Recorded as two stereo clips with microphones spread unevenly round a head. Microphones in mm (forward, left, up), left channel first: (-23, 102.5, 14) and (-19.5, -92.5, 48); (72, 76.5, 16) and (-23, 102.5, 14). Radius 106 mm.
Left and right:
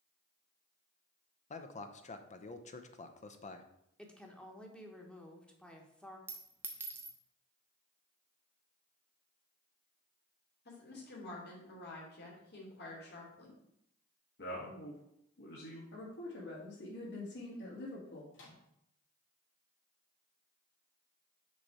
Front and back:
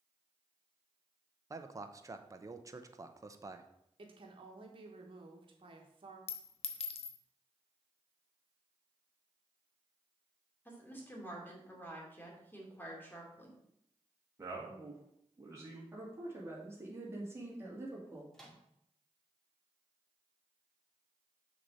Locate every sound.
1.5 s a man speaking: 120° left, 0.7 m
4.0 s a woman speaking: 170° left, 1.2 m
6.3 s a clink: 10° right, 0.6 m
10.7 s a woman speaking: 55° left, 2.5 m
14.4 s a man speaking: 110° left, 1.6 m
15.9 s a woman speaking: 105° left, 2.5 m
18.3 s a microwave: 70° left, 2 m